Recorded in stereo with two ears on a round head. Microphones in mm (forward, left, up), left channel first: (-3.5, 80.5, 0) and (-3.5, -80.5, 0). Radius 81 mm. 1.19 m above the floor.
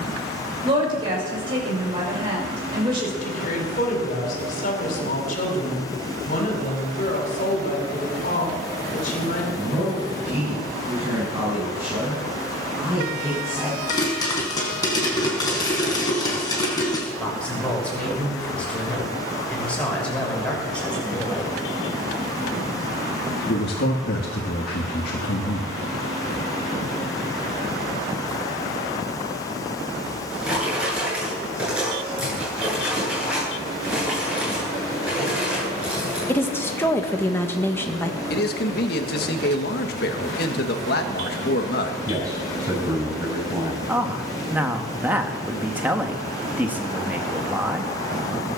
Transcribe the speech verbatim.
Lord's guest has taken him by the hand and wishes to carry photographs of several small children. One of them, a girl, sold out of the hall, but she went, "No, indeed," returned Polly with a shudder. "I hate sight." Locks and bolts made movements to the room, and we saw as well in darkness as in the light. It was thought best to go if you should come home. It is destroyed for the imagination by... It is convenient to sink a large barrel into the flat marsh for mud. Yes, said Bruce, your reply. Ah, now that would be telling, decently made reply.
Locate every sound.
0.6 s a woman speaking: 30° right (ahead or behind), 5 m
3.2 s a woman speaking: 45° left (ahead or behind), 4.5 m
9.5 s a man speaking: 15° right (ahead or behind), 8.5 m
13.9 s a pop: 20° left (ahead or behind), 5 m
17.2 s a man speaking: 5° left (ahead or behind), 6.5 m
23.5 s a man speaking: 60° left (ahead or behind), 2 m
30.0 s a drawer: 5° right (ahead or behind), 10 m
36.3 s a woman speaking: 15° left (ahead or behind), 1.4 m
38.3 s a man speaking: 55° left (ahead or behind), 1.7 m
42.0 s a man speaking: 20° right (ahead or behind), 6 m
43.9 s a man speaking: 10° right (ahead or behind), 1.8 m